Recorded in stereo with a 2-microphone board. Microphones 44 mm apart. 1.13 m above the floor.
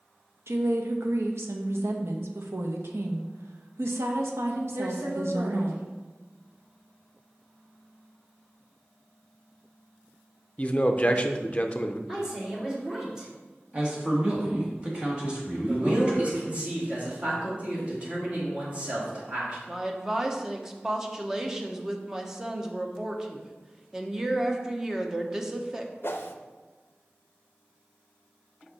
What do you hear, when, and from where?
0.5 s a woman speaking: 75° right (ahead or behind), 1.0 m
4.8 s a woman speaking: 85° right, 1.1 m
10.6 s a man speaking: 30° left (ahead or behind), 0.6 m
12.1 s a woman speaking: 10° right (ahead or behind), 2.5 m
13.7 s a man speaking: 30° right (ahead or behind), 1.9 m
15.7 s a man speaking: 35° right (ahead or behind), 2.5 m
19.7 s a woman speaking: 10° right (ahead or behind), 0.8 m
26.0 s a whoosh: 60° left (ahead or behind), 0.5 m